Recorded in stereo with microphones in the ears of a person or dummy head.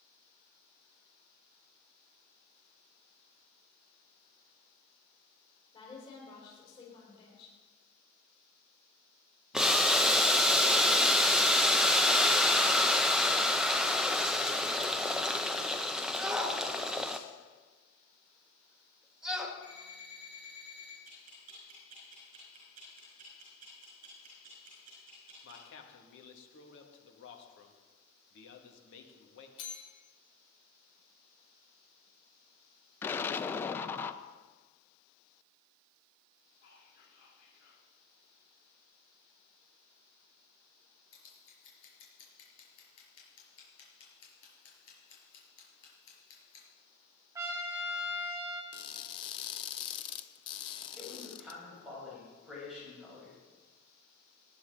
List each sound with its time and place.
5.7 s a woman speaking: 30° left (ahead or behind), 4 m
9.5 s boiling: 5° right (ahead or behind), 0.6 m
16.2 s a shout: centre (ahead or behind), 1.6 m
19.6 s an alarm clock: centre (ahead or behind), 7.5 m
21.1 s ticking: 50° right (ahead or behind), 5 m
25.4 s a man speaking: 70° left (ahead or behind), 2 m
29.6 s a bell: 35° left (ahead or behind), 4.5 m
33.0 s an explosion: 20° left (ahead or behind), 0.5 m
36.6 s whispering: 85° left, 7 m
41.1 s scissors: 80° left, 5.5 m
47.4 s a trumpet: 20° right (ahead or behind), 1.3 m
48.7 s crushing: 35° left (ahead or behind), 0.9 m
51.0 s a man speaking: centre (ahead or behind), 7.5 m